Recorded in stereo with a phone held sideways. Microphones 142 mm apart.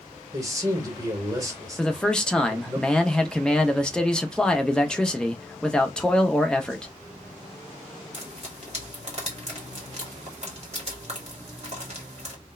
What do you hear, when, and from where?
0.3 s a man speaking: 25° right (ahead or behind), 1.0 m
1.8 s a man speaking: 5° left (ahead or behind), 0.6 m
8.1 s frying: 45° right (ahead or behind), 1.4 m